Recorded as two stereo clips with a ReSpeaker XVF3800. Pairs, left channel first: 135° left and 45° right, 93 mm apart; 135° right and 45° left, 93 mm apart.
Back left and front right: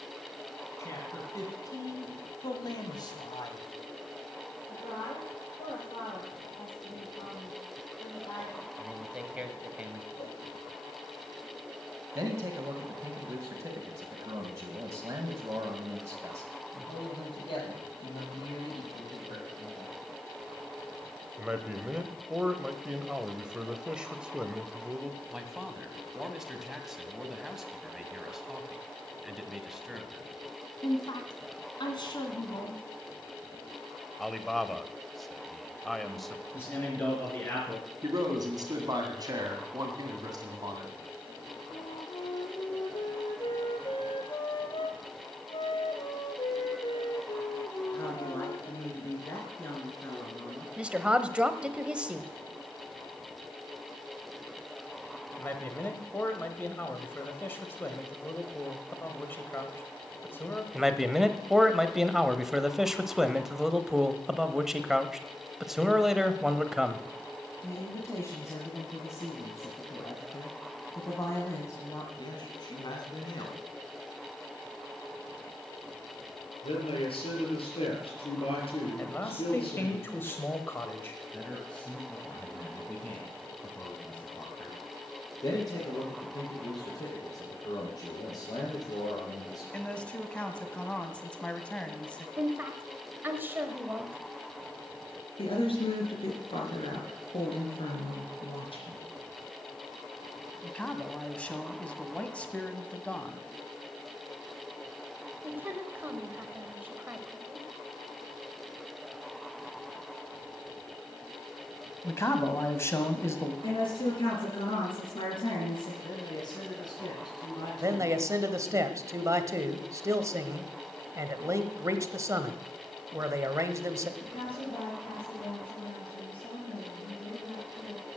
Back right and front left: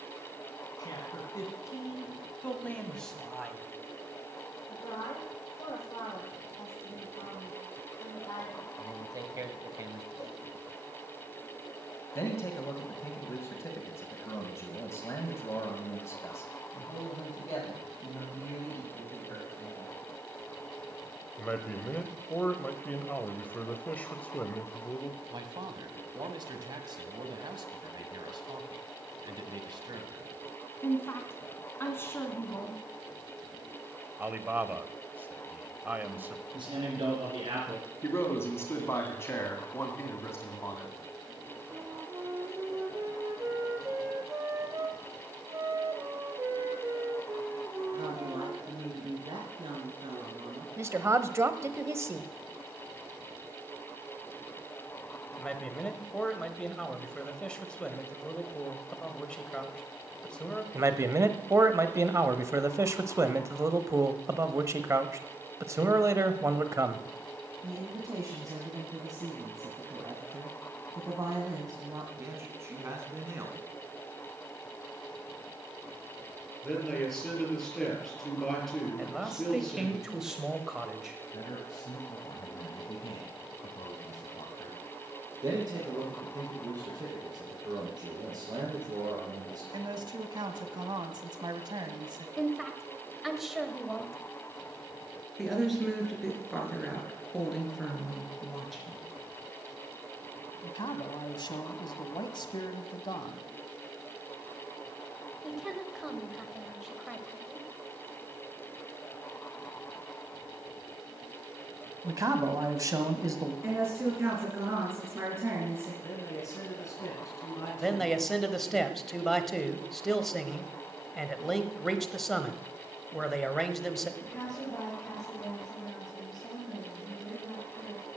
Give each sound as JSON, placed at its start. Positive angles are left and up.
{"t": 0.8, "sound": "a man speaking", "azimuth_deg": -175, "distance_m": 2.5}
{"t": 4.7, "sound": "a woman speaking", "azimuth_deg": 165, "distance_m": 7.0}
{"t": 8.8, "sound": "a man speaking", "azimuth_deg": 30, "distance_m": 1.7}
{"t": 10.2, "sound": "a whoosh", "azimuth_deg": 165, "distance_m": 8.0}
{"t": 12.2, "sound": "a man speaking", "azimuth_deg": -90, "distance_m": 2.0}
{"t": 16.7, "sound": "a man speaking", "azimuth_deg": 160, "distance_m": 8.0}
{"t": 21.4, "sound": "a man speaking", "azimuth_deg": -105, "distance_m": 0.9}
{"t": 25.3, "sound": "a man speaking", "azimuth_deg": 40, "distance_m": 1.9}
{"t": 30.8, "sound": "a woman speaking", "azimuth_deg": 160, "distance_m": 2.5}
{"t": 34.2, "sound": "a man speaking", "azimuth_deg": 45, "distance_m": 0.9}
{"t": 36.5, "sound": "a man speaking", "azimuth_deg": 70, "distance_m": 4.5}
{"t": 38.0, "sound": "a man speaking", "azimuth_deg": -80, "distance_m": 2.0}
{"t": 41.7, "sound": "a flute", "azimuth_deg": 100, "distance_m": 1.1}
{"t": 47.9, "sound": "a woman speaking", "azimuth_deg": 70, "distance_m": 3.5}
{"t": 50.8, "sound": "a woman speaking", "azimuth_deg": 20, "distance_m": 1.0}
{"t": 55.4, "sound": "a man speaking", "azimuth_deg": 160, "distance_m": 1.5}
{"t": 60.7, "sound": "a man speaking", "azimuth_deg": 35, "distance_m": 1.0}
{"t": 67.6, "sound": "a woman speaking", "azimuth_deg": 85, "distance_m": 1.9}
{"t": 72.2, "sound": "a man speaking", "azimuth_deg": 100, "distance_m": 3.5}
{"t": 76.6, "sound": "a man speaking", "azimuth_deg": 140, "distance_m": 5.0}
{"t": 79.0, "sound": "a man speaking", "azimuth_deg": 120, "distance_m": 1.3}
{"t": 81.3, "sound": "a man speaking", "azimuth_deg": -150, "distance_m": 2.0}
{"t": 85.4, "sound": "a man speaking", "azimuth_deg": 85, "distance_m": 6.5}
{"t": 89.7, "sound": "a woman speaking", "azimuth_deg": 60, "distance_m": 1.5}
{"t": 92.4, "sound": "a woman speaking", "azimuth_deg": -35, "distance_m": 0.9}
{"t": 95.4, "sound": "a woman speaking", "azimuth_deg": 135, "distance_m": 4.0}
{"t": 100.6, "sound": "a man speaking", "azimuth_deg": -150, "distance_m": 1.5}
{"t": 105.4, "sound": "a woman speaking", "azimuth_deg": -30, "distance_m": 1.2}
{"t": 112.0, "sound": "a man speaking", "azimuth_deg": 80, "distance_m": 1.7}
{"t": 113.6, "sound": "a woman speaking", "azimuth_deg": 105, "distance_m": 3.5}
{"t": 116.0, "sound": "a man speaking", "azimuth_deg": 170, "distance_m": 3.5}
{"t": 117.8, "sound": "a man speaking", "azimuth_deg": -50, "distance_m": 1.0}
{"t": 124.2, "sound": "a woman speaking", "azimuth_deg": 140, "distance_m": 7.0}